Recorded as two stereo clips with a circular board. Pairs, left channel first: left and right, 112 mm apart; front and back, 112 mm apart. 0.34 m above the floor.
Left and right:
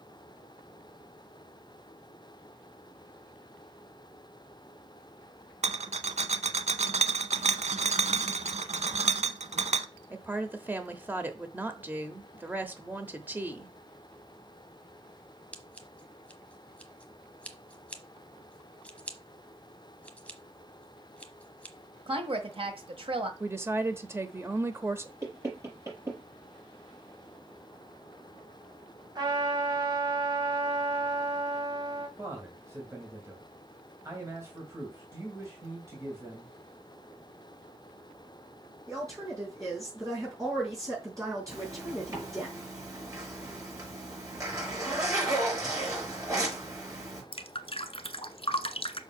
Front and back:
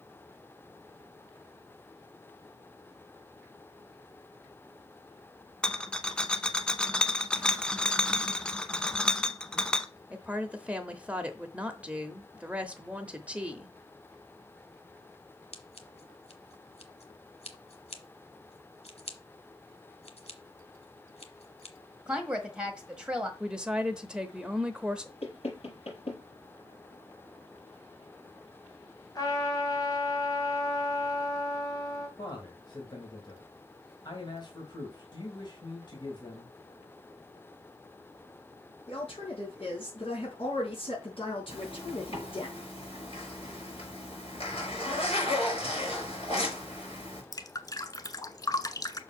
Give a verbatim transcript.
A part of the family thought it would not do. The rest wanted tea. Klindworth attacks the Trilla. We decided to take the only course. Father, said Benedetto, I have asked for proof. Do you wish me to give them? The alternative is that I have already set the dial to eternity death.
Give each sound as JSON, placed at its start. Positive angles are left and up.
{"t": 5.6, "sound": "a rattle", "azimuth_deg": -80, "distance_m": 0.7}
{"t": 10.1, "sound": "a woman speaking", "azimuth_deg": -125, "distance_m": 1.0}
{"t": 15.5, "sound": "scissors", "azimuth_deg": 10, "distance_m": 1.1}
{"t": 22.1, "sound": "a woman speaking", "azimuth_deg": -100, "distance_m": 1.4}
{"t": 23.4, "sound": "a woman speaking", "azimuth_deg": -110, "distance_m": 0.9}
{"t": 25.2, "sound": "knocking", "azimuth_deg": -25, "distance_m": 4.5}
{"t": 29.1, "sound": "a trumpet", "azimuth_deg": -50, "distance_m": 2.5}
{"t": 32.2, "sound": "a man speaking", "azimuth_deg": -30, "distance_m": 2.0}
{"t": 38.9, "sound": "a woman speaking", "azimuth_deg": -30, "distance_m": 4.0}
{"t": 41.5, "sound": "a zipper", "azimuth_deg": -30, "distance_m": 5.5}
{"t": 47.3, "sound": "dripping", "azimuth_deg": 55, "distance_m": 0.7}